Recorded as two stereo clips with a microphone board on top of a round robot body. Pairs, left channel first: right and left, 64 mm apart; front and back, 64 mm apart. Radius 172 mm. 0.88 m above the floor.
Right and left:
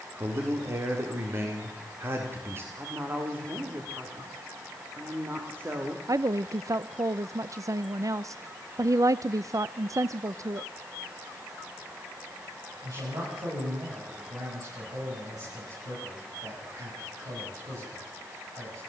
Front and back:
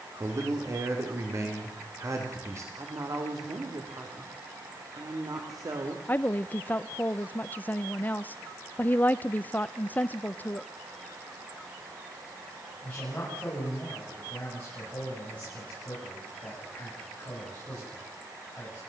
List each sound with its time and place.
0.2 s a man speaking: 140° left, 4 m
2.7 s a woman speaking: 145° left, 3 m
6.1 s a woman speaking: 60° left, 0.6 m
12.8 s a man speaking: 70° left, 9.5 m